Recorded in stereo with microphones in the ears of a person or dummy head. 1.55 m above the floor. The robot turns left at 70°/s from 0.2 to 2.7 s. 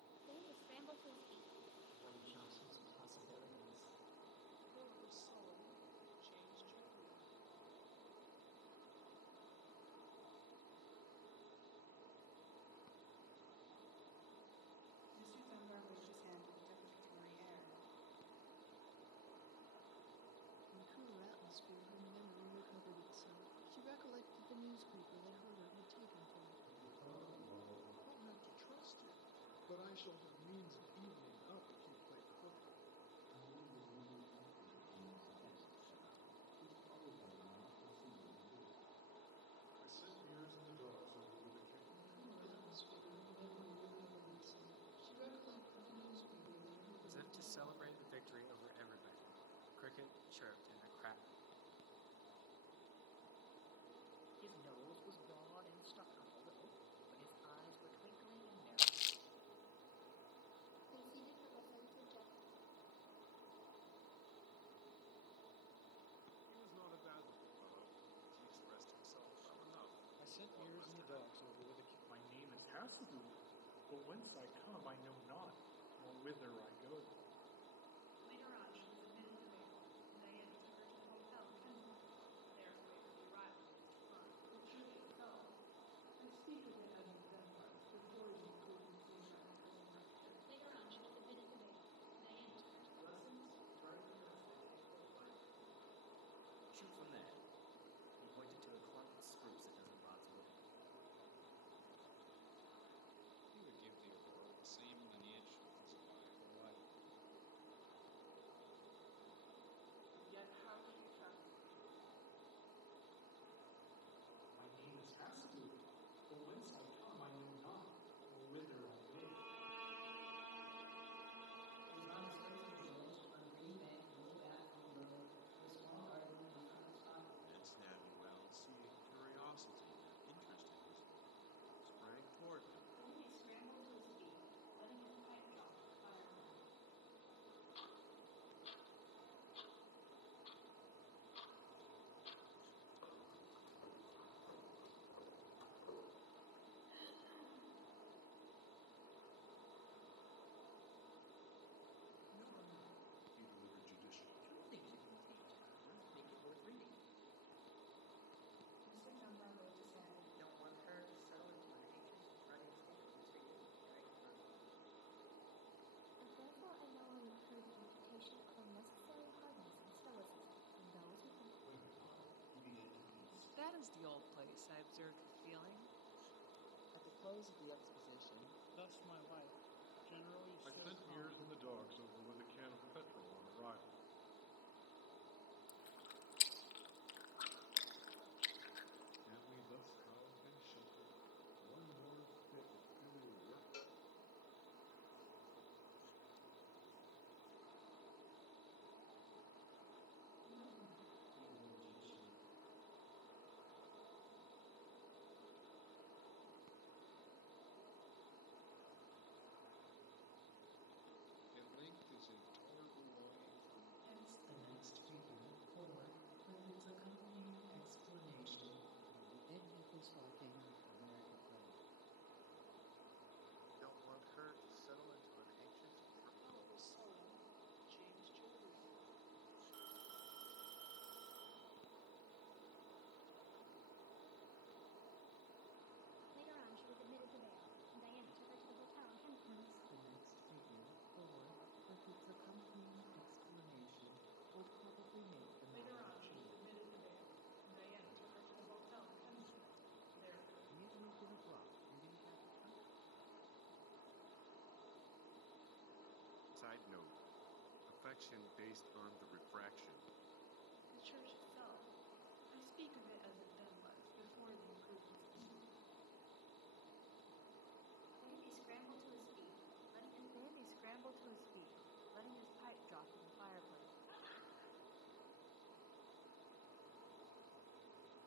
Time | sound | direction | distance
0.3 | a woman speaking | 35° left | 3 m
1.9 | a woman speaking | 35° left | 5.5 m
4.7 | a woman speaking | 45° right (ahead or behind) | 3 m
15.2 | a woman speaking | 45° right (ahead or behind) | 3.5 m
20.7 | a woman speaking | 50° right (ahead or behind) | 0.6 m
26.7 | a man speaking | 80° right | 9 m
28.1 | a woman speaking | 45° left (ahead or behind) | 1.3 m
33.3 | a man speaking | 35° right (ahead or behind) | 3.5 m
39.8 | a man speaking | 20° right (ahead or behind) | 4.5 m
41.9 | a woman speaking | 60° right (ahead or behind) | 7.5 m
47.0 | a man speaking | 75° right (ahead or behind) | 1.1 m
54.4 | a man speaking | 5° left (ahead or behind) | 1.5 m
58.8 | crumpling | 40° left (ahead or behind) | 0.6 m
60.9 | a woman speaking | 20° left (ahead or behind) | 4 m
66.5 | a man speaking | 55° right (ahead or behind) | 0.9 m
70.2 | a man speaking | 35° left (ahead or behind) | 1.1 m
72.1 | a man speaking | 10° left (ahead or behind) | 2.5 m
78.2 | a woman speaking | 35° right (ahead or behind) | 3 m
84.5 | a woman speaking | 60° right (ahead or behind) | 3.5 m
90.5 | a woman speaking | 30° right (ahead or behind) | 5.5 m
93.0 | a woman speaking | 30° right (ahead or behind) | 5.5 m
96.7 | a man speaking | 50° right (ahead or behind) | 2.5 m
103.5 | a man speaking | 65° right (ahead or behind) | 2 m
110.1 | a woman speaking | 25° right (ahead or behind) | 3.5 m
114.5 | a man speaking | 35° left (ahead or behind) | 5 m
119.1 | a violin | 5° right (ahead or behind) | 6.5 m
121.9 | a man speaking | 50° right (ahead or behind) | 9 m
127.4 | a man speaking | 70° left (ahead or behind) | 1.7 m
133.0 | a woman speaking | 40° left (ahead or behind) | 5.5 m
137.8 | ticking | 30° left (ahead or behind) | 1.8 m
143.0 | breathing | 80° left | 4.5 m
146.9 | throat clearing | 15° right (ahead or behind) | 6 m
152.3 | a man speaking | 85° left | 3.5 m
154.3 | a man speaking | 60° left (ahead or behind) | 2.5 m
158.8 | a woman speaking | 25° right (ahead or behind) | 9 m
160.3 | a man speaking | 45° right (ahead or behind) | 3 m
166.2 | a woman speaking | 20° right (ahead or behind) | 2 m
171.7 | a man speaking | 45° left (ahead or behind) | 5.5 m
173.6 | a woman speaking | 85° right | 0.7 m
176.9 | a woman speaking | 20° left (ahead or behind) | 1.0 m
178.8 | a man speaking | 40° left (ahead or behind) | 0.8 m
180.6 | a man speaking | 5° right (ahead or behind) | 2 m
185.7 | chewing | 50° left (ahead or behind) | 1.0 m
189.3 | a man speaking | 60° left (ahead or behind) | 1.4 m
193.7 | a cowbell | 80° left | 0.9 m
200.4 | a man speaking | 25° right (ahead or behind) | 10 m
211.5 | a man speaking | 55° left (ahead or behind) | 1.9 m
214.1 | a woman speaking | 80° right | 7.5 m
219.1 | a man speaking | 45° right (ahead or behind) | 0.9 m
223.7 | a man speaking | 70° right (ahead or behind) | 0.6 m
226.4 | a woman speaking | 45° right (ahead or behind) | 3 m
229.7 | a phone ringing | 75° right (ahead or behind) | 5.5 m
236.3 | a woman speaking | 50° right (ahead or behind) | 0.9 m
239.5 | a woman speaking | 45° right (ahead or behind) | 1.2 m
245.7 | a woman speaking | 20° right (ahead or behind) | 7.5 m
250.7 | a man speaking | 35° right (ahead or behind) | 0.6 m
256.6 | a man speaking | 65° right (ahead or behind) | 0.6 m
260.9 | a woman speaking | 70° right (ahead or behind) | 2.5 m
265.4 | a snare drum | 85° left | 5.5 m
268.2 | a woman speaking | 45° right (ahead or behind) | 3.5 m
270.3 | a woman speaking | 15° right (ahead or behind) | 1.4 m
274.1 | laughter | 15° left (ahead or behind) | 10 m